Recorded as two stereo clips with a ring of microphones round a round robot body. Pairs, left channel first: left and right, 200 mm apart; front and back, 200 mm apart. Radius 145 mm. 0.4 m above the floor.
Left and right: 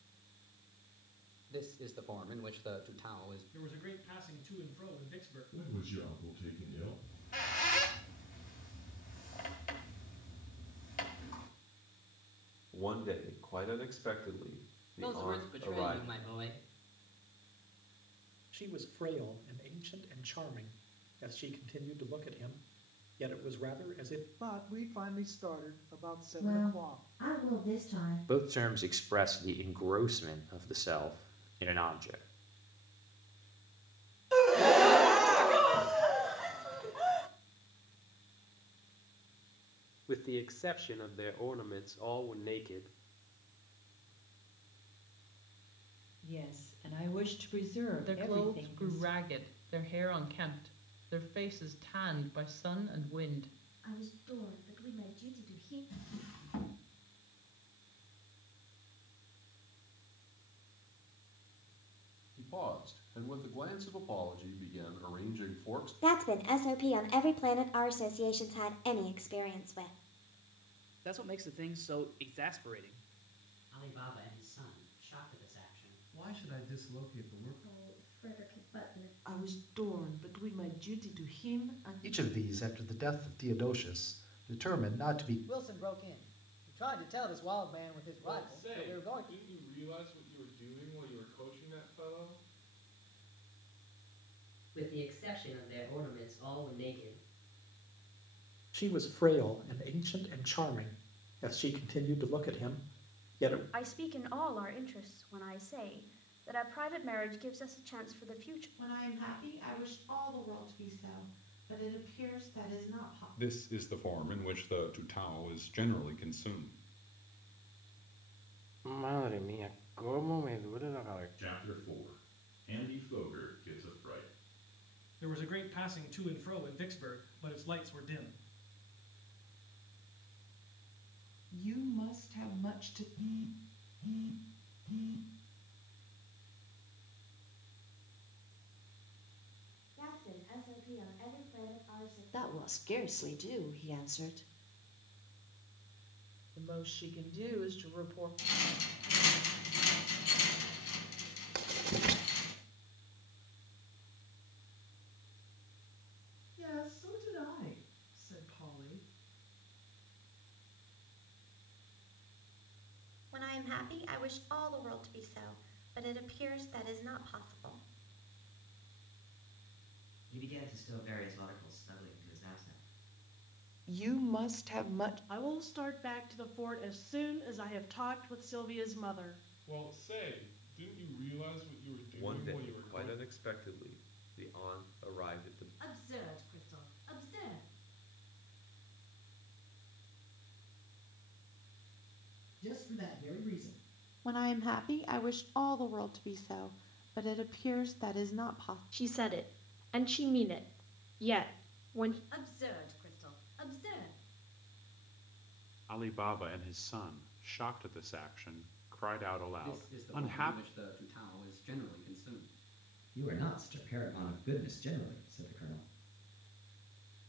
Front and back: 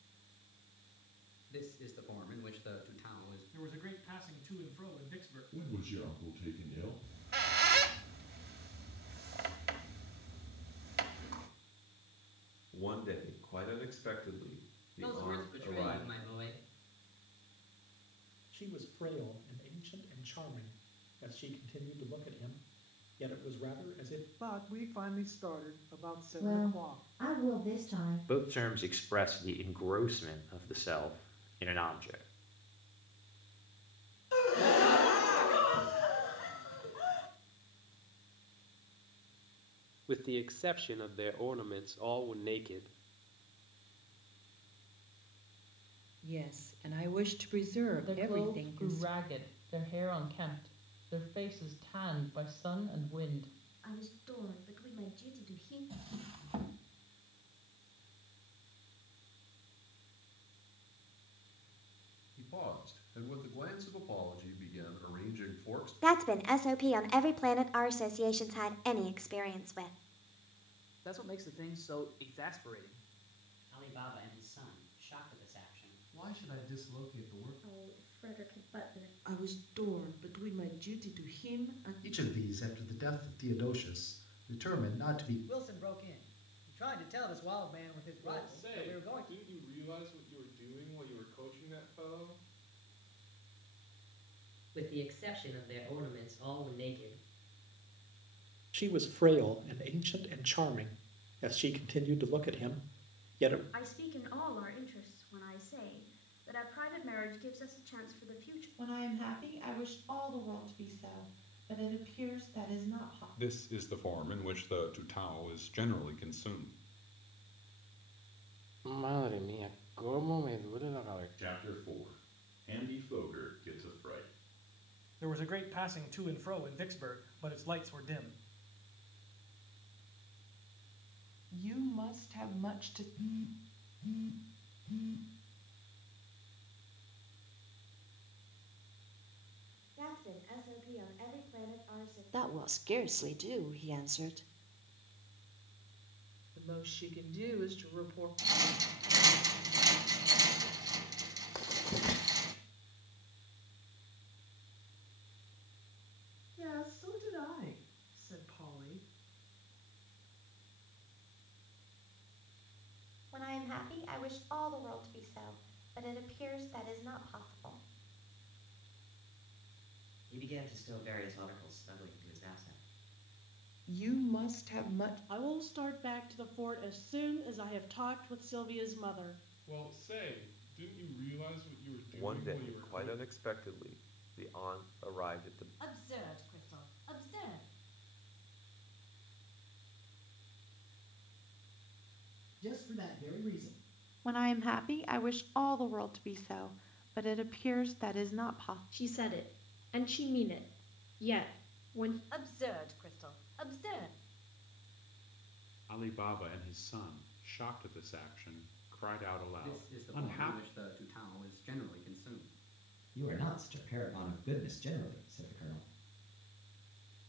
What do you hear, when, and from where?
1.5 s a man speaking: 25° right, 2 m
3.5 s a man speaking: 80° left, 6.5 m
5.5 s a man speaking: 130° left, 8.5 m
7.0 s a squeak: 145° left, 1.6 m
12.7 s a man speaking: 15° left, 3 m
15.0 s a man speaking: 25° left, 4.5 m
18.5 s a man speaking: 55° right, 1.7 m
24.4 s a woman speaking: 120° right, 1.4 m
26.4 s a woman speaking: 95° left, 7 m
28.3 s a man speaking: 65° right, 1.3 m
34.3 s a gasp: straight ahead, 1.1 m
40.1 s a man speaking: 145° left, 0.9 m
46.2 s a woman speaking: 150° left, 1.5 m
48.1 s a woman speaking: 110° right, 1.5 m
53.8 s a woman speaking: 85° left, 5.5 m
55.9 s a drawer: 120° left, 2 m
62.4 s a man speaking: 30° left, 3 m
66.0 s a woman speaking: 85° left, 1.3 m
71.0 s a man speaking: 65° right, 1.1 m
73.7 s a man speaking: 120° left, 8.5 m
76.1 s a man speaking: 70° left, 5.5 m
77.6 s a woman speaking: 100° left, 5.5 m
79.2 s a woman speaking: straight behind, 1.9 m
82.0 s a man speaking: 5° left, 3 m
85.5 s a man speaking: 25° left, 3 m
88.2 s a man speaking: 110° left, 10 m
94.8 s a man speaking: 125° left, 5 m
98.7 s a man speaking: 155° left, 1.4 m
103.7 s a woman speaking: straight ahead, 2.5 m
108.8 s a woman speaking: 120° left, 9 m
113.4 s a man speaking: 50° left, 1.8 m
118.8 s a cough: 155° right, 0.8 m
121.4 s a man speaking: 115° left, 6.5 m
125.2 s a man speaking: 105° left, 2.5 m
131.5 s a woman speaking: 95° left, 3.5 m
133.2 s a phone buzzing: 40° left, 2 m
140.0 s a woman speaking: 140° left, 2 m
142.3 s a woman speaking: 135° left, 1.2 m
146.6 s a woman speaking: 160° right, 1.3 m
148.4 s a rattle: 110° left, 1.4 m
151.6 s writing: 75° right, 1.6 m
156.6 s a woman speaking: 100° left, 7.5 m
163.3 s a woman speaking: 90° right, 2 m
170.3 s a man speaking: 120° left, 7.5 m
173.9 s a woman speaking: straight ahead, 1.6 m
175.3 s a woman speaking: 175° right, 1.4 m
179.7 s a man speaking: 45° left, 3 m
182.1 s a man speaking: 75° left, 1.6 m
185.8 s a woman speaking: 65° left, 4 m
192.6 s a man speaking: 100° left, 5.5 m
194.2 s a woman speaking: 75° left, 0.7 m
198.9 s a woman speaking: 5° left, 1.3 m
202.3 s a woman speaking: 85° left, 2.5 m
205.9 s a man speaking: straight ahead, 1.2 m
209.6 s a man speaking: 80° left, 5 m
213.2 s a man speaking: 55° left, 3.5 m